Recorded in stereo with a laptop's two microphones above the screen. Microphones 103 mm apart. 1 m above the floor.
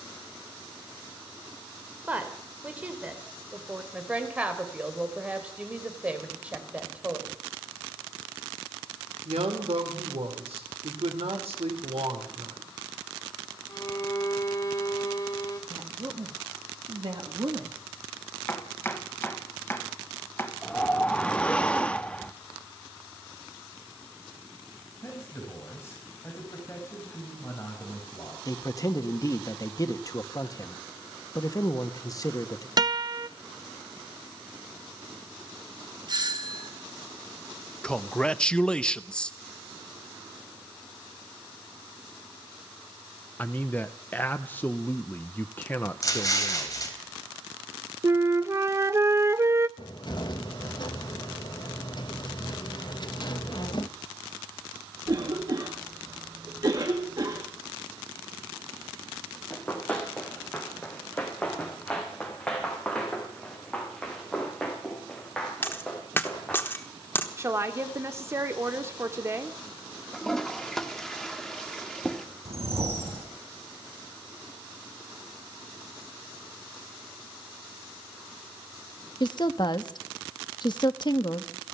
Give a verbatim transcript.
But, which is this? The fourth. My friend Copperfield will perhaps do me the favor to check that total. Young though he was, he could not sleep long at night. That woman. That woman. Hence divorce as a protected monogamous law. They pretended indeed that they did it to affront him. But if anyone considered that... Congratulations! I mean that absolutely you cannot kill me out. Shall I give the necessary orders for today? You're still buzzed? Do you still tingle?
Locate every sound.
2.1 s a woman speaking: 15° right (ahead or behind), 3 m
3.9 s a woman speaking: 15° right (ahead or behind), 4 m
9.2 s a man speaking: 75° right (ahead or behind), 3 m
13.7 s a violin: 35° left (ahead or behind), 1.6 m
15.7 s a woman speaking: 45° right (ahead or behind), 2.0 m
18.5 s chopping: 20° left (ahead or behind), 1.4 m
20.6 s a whoosh: 10° left (ahead or behind), 0.5 m
25.0 s a man speaking: 25° left (ahead or behind), 6.5 m
28.4 s a man speaking: 35° left (ahead or behind), 1.1 m
32.8 s a guitar: 40° right (ahead or behind), 0.5 m
36.1 s a doorbell: 45° right (ahead or behind), 1.5 m
37.8 s a man speaking: 10° left (ahead or behind), 0.6 m
43.4 s a man speaking: 20° left (ahead or behind), 0.8 m
46.0 s an explosion: 35° left (ahead or behind), 3.5 m
48.0 s a flute: 25° right (ahead or behind), 0.6 m
49.8 s a cupboard door: 50° left (ahead or behind), 0.8 m
55.1 s a cough: 40° right (ahead or behind), 2 m
59.5 s running footsteps: 15° left (ahead or behind), 4 m; by 66.6 s 5° left (ahead or behind), 9 m
65.6 s a dropped coin: 20° left (ahead or behind), 1.3 m
67.4 s a woman speaking: 25° right (ahead or behind), 2 m
70.1 s a toilet flushing: 5° left (ahead or behind), 1.6 m
72.5 s a whoosh: 85° right, 4.5 m
79.2 s a woman speaking: 45° left (ahead or behind), 1.2 m